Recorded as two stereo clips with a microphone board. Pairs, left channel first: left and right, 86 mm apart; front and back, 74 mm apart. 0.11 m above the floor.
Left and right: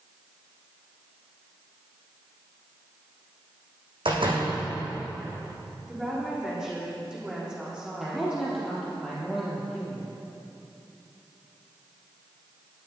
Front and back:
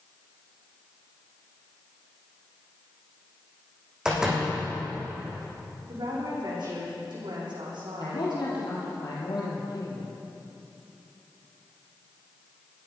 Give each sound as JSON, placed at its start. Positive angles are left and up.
{"t": 4.0, "sound": "a door slam", "azimuth_deg": -100, "distance_m": 5.0}
{"t": 5.9, "sound": "a woman speaking", "azimuth_deg": -170, "distance_m": 7.0}
{"t": 8.0, "sound": "a man speaking", "azimuth_deg": 0, "distance_m": 3.5}